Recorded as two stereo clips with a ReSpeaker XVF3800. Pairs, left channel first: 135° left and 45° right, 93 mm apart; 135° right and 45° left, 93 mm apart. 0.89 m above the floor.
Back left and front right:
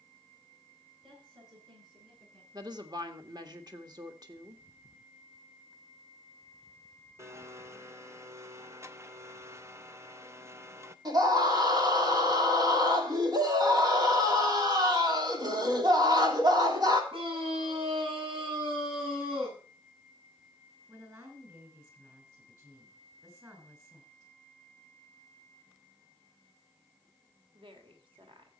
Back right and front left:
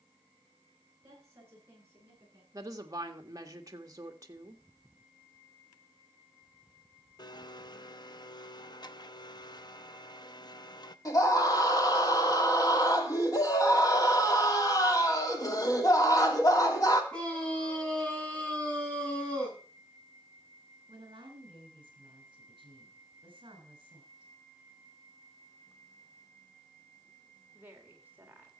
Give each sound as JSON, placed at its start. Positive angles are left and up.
{"t": 1.0, "sound": "a woman speaking", "azimuth_deg": -15, "distance_m": 9.5}
{"t": 2.5, "sound": "a woman speaking", "azimuth_deg": -5, "distance_m": 1.6}
{"t": 7.2, "sound": "a blender", "azimuth_deg": -100, "distance_m": 0.7}
{"t": 11.1, "sound": "a scream", "azimuth_deg": -85, "distance_m": 2.5}
{"t": 17.1, "sound": "a scream", "azimuth_deg": -55, "distance_m": 6.0}
{"t": 20.9, "sound": "a woman speaking", "azimuth_deg": 10, "distance_m": 5.5}
{"t": 27.5, "sound": "a woman speaking", "azimuth_deg": -25, "distance_m": 2.5}